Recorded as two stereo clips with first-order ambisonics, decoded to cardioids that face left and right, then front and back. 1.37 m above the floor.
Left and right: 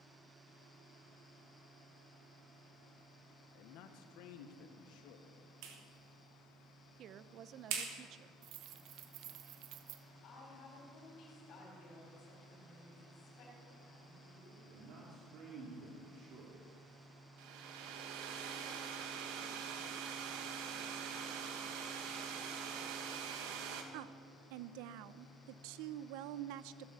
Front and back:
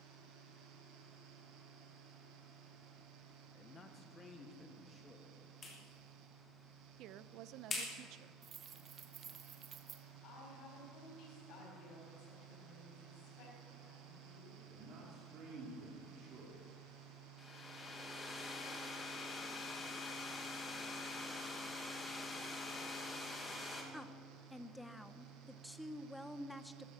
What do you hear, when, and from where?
3.5 s a man speaking: 65° left, 1.2 m; by 5.3 s 75° left, 2.5 m
5.6 s a clap: 70° right, 3 m
7.0 s a woman speaking: 140° right, 0.6 m
8.4 s keys jangling: 120° right, 0.7 m
10.2 s a woman speaking: 40° left, 4 m
14.7 s a man speaking: 120° right, 3 m
17.4 s a hair dryer: 75° right, 1.9 m
23.9 s a woman speaking: 90° right, 0.7 m